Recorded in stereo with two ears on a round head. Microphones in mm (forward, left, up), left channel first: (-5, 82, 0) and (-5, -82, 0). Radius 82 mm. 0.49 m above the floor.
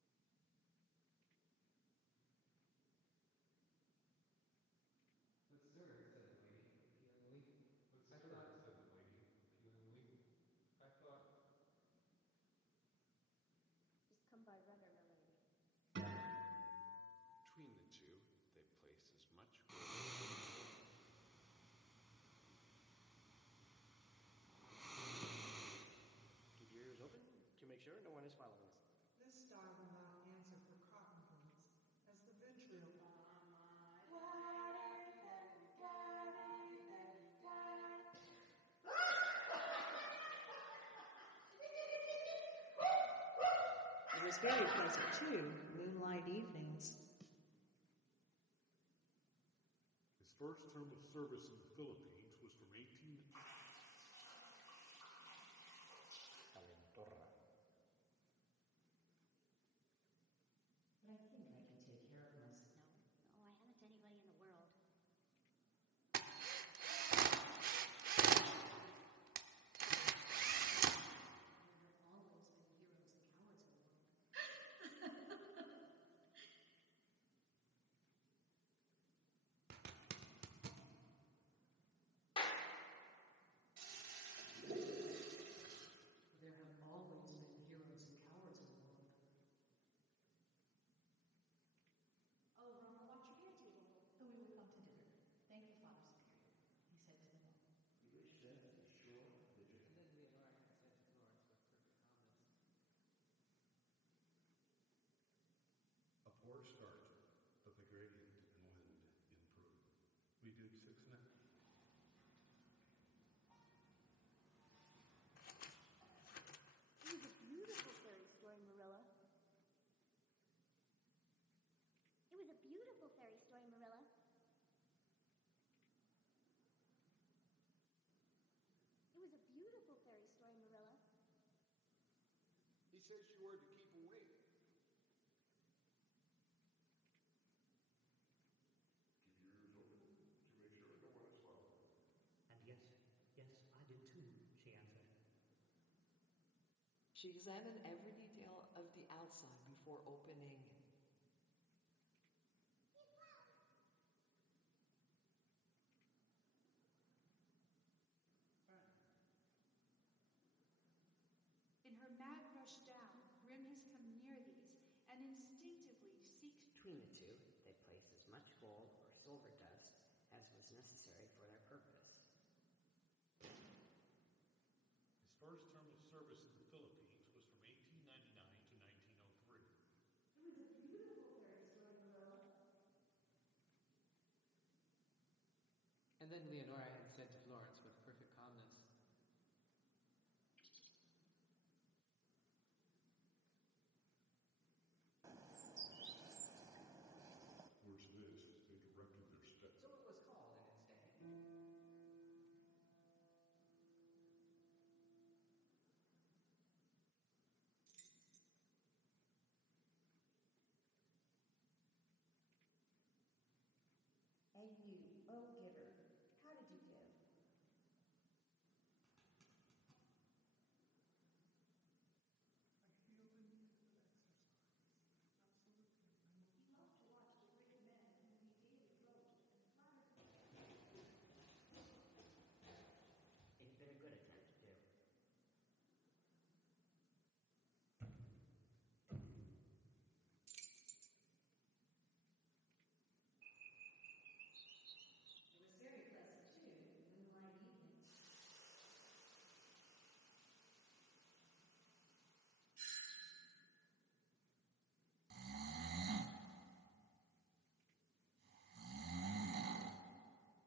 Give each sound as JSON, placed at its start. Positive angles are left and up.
{"t": 5.5, "sound": "a man speaking", "side_deg": 40, "distance_m": 3.0}
{"t": 7.9, "sound": "a man speaking", "side_deg": 40, "distance_m": 2.5}
{"t": 14.1, "sound": "a woman speaking", "side_deg": 20, "distance_m": 0.7}
{"t": 15.9, "sound": "a guitar", "side_deg": -70, "distance_m": 3.5}
{"t": 17.4, "sound": "a man speaking", "side_deg": 0, "distance_m": 1.0}
{"t": 19.7, "sound": "snoring", "side_deg": 0, "distance_m": 1.1}
{"t": 26.6, "sound": "a man speaking", "side_deg": -5, "distance_m": 0.7}
{"t": 29.1, "sound": "a woman speaking", "side_deg": -55, "distance_m": 2.0}
{"t": 33.0, "sound": "singing", "side_deg": -40, "distance_m": 1.2}
{"t": 38.1, "sound": "laughter", "side_deg": 25, "distance_m": 5.0}
{"t": 44.1, "sound": "a woman speaking", "side_deg": 40, "distance_m": 0.9}
{"t": 47.2, "sound": "a snare drum", "side_deg": -5, "distance_m": 0.7}
{"t": 50.2, "sound": "a man speaking", "side_deg": 20, "distance_m": 0.9}
{"t": 53.3, "sound": "dripping", "side_deg": 20, "distance_m": 3.5}
{"t": 56.5, "sound": "a man speaking", "side_deg": -15, "distance_m": 0.9}
{"t": 61.0, "sound": "a woman speaking", "side_deg": 45, "distance_m": 4.5}
{"t": 62.7, "sound": "a woman speaking", "side_deg": -10, "distance_m": 1.0}
{"t": 66.1, "sound": "a drill", "side_deg": -50, "distance_m": 0.6}
{"t": 71.6, "sound": "a woman speaking", "side_deg": -60, "distance_m": 3.0}
{"t": 74.3, "sound": "a giggle", "side_deg": -70, "distance_m": 1.7}
{"t": 79.7, "sound": "a zipper", "side_deg": -55, "distance_m": 0.8}
{"t": 82.4, "sound": "a clap", "side_deg": 30, "distance_m": 1.2}
{"t": 83.8, "sound": "a toilet flushing", "side_deg": -55, "distance_m": 3.0}
{"t": 86.3, "sound": "a woman speaking", "side_deg": 20, "distance_m": 4.0}
{"t": 92.5, "sound": "a woman speaking", "side_deg": -50, "distance_m": 4.0}
{"t": 94.2, "sound": "a woman speaking", "side_deg": -45, "distance_m": 3.5}
{"t": 98.0, "sound": "a man speaking", "side_deg": 80, "distance_m": 6.5}
{"t": 99.8, "sound": "a man speaking", "side_deg": 35, "distance_m": 1.4}
{"t": 106.2, "sound": "a man speaking", "side_deg": -50, "distance_m": 1.8}
{"t": 111.3, "sound": "whispering", "side_deg": 5, "distance_m": 4.5}
{"t": 115.4, "sound": "scissors", "side_deg": 50, "distance_m": 0.6}
{"t": 117.0, "sound": "a woman speaking", "side_deg": -15, "distance_m": 0.7}
{"t": 122.3, "sound": "a woman speaking", "side_deg": -5, "distance_m": 0.7}
{"t": 129.1, "sound": "a woman speaking", "side_deg": 20, "distance_m": 0.7}
{"t": 132.9, "sound": "a man speaking", "side_deg": -35, "distance_m": 1.0}
{"t": 139.2, "sound": "a man speaking", "side_deg": 15, "distance_m": 4.0}
{"t": 142.5, "sound": "a man speaking", "side_deg": -55, "distance_m": 1.8}
{"t": 147.2, "sound": "a woman speaking", "side_deg": 30, "distance_m": 0.9}
{"t": 152.9, "sound": "a child speaking", "side_deg": -65, "distance_m": 1.8}
{"t": 158.7, "sound": "a man speaking", "side_deg": -50, "distance_m": 3.5}
{"t": 161.8, "sound": "a woman speaking", "side_deg": 5, "distance_m": 1.5}
{"t": 166.8, "sound": "a man speaking", "side_deg": 15, "distance_m": 0.9}
{"t": 173.4, "sound": "an explosion", "side_deg": -40, "distance_m": 1.8}
{"t": 175.2, "sound": "a man speaking", "side_deg": -5, "distance_m": 1.9}
{"t": 180.3, "sound": "a woman speaking", "side_deg": 80, "distance_m": 6.0}
{"t": 186.2, "sound": "a man speaking", "side_deg": 25, "distance_m": 1.0}
{"t": 190.6, "sound": "a bird", "side_deg": 5, "distance_m": 0.7}
{"t": 195.2, "sound": "a bird", "side_deg": -20, "distance_m": 0.6}
{"t": 197.8, "sound": "a man speaking", "side_deg": 65, "distance_m": 2.5}
{"t": 199.8, "sound": "a man speaking", "side_deg": 0, "distance_m": 2.5}
{"t": 201.2, "sound": "a piano", "side_deg": 75, "distance_m": 3.5}
{"t": 207.9, "sound": "keys jangling", "side_deg": -45, "distance_m": 1.4}
{"t": 214.5, "sound": "a woman speaking", "side_deg": 20, "distance_m": 1.9}
{"t": 219.0, "sound": "a zipper", "side_deg": -5, "distance_m": 4.0}
{"t": 222.8, "sound": "a woman speaking", "side_deg": -15, "distance_m": 2.5}
{"t": 226.6, "sound": "a woman speaking", "side_deg": 50, "distance_m": 6.5}
{"t": 230.2, "sound": "footsteps", "side_deg": 35, "distance_m": 4.5}
{"t": 233.6, "sound": "a man speaking", "side_deg": 15, "distance_m": 1.7}
{"t": 238.0, "sound": "a thud", "side_deg": -10, "distance_m": 1.2}
{"t": 240.5, "sound": "keys jangling", "side_deg": -35, "distance_m": 0.7}
{"t": 243.4, "sound": "a bird", "side_deg": -50, "distance_m": 1.0}
{"t": 245.5, "sound": "a woman speaking", "side_deg": 60, "distance_m": 4.0}
{"t": 248.0, "sound": "a hiss", "side_deg": 15, "distance_m": 4.5}
{"t": 252.8, "sound": "a doorbell", "side_deg": -45, "distance_m": 3.5}
{"t": 255.3, "sound": "snoring", "side_deg": -55, "distance_m": 0.9}